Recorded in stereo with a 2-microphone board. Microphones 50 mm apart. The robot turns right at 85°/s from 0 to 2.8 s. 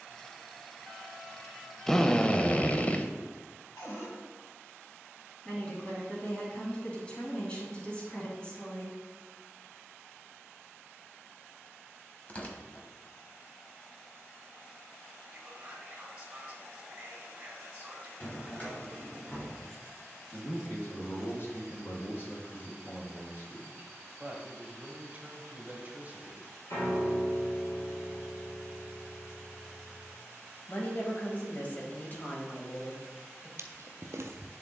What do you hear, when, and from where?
1.9 s a drill: 10° left (ahead or behind), 0.6 m; by 3.0 s 30° left (ahead or behind), 0.6 m
3.8 s a cupboard door: 65° left (ahead or behind), 3 m
5.5 s a woman speaking: 20° left (ahead or behind), 2.5 m
12.3 s tearing paper: 30° left (ahead or behind), 1.0 m
15.3 s a man speaking: 20° right (ahead or behind), 1.3 m
18.2 s a drawer: 30° left (ahead or behind), 2.5 m
20.3 s a man speaking: 40° left (ahead or behind), 2.5 m
24.2 s a man speaking: 30° right (ahead or behind), 1.1 m
26.7 s a piano: 65° left (ahead or behind), 3 m
30.7 s a woman speaking: 35° left (ahead or behind), 1.5 m
33.6 s footsteps: 65° right (ahead or behind), 0.5 m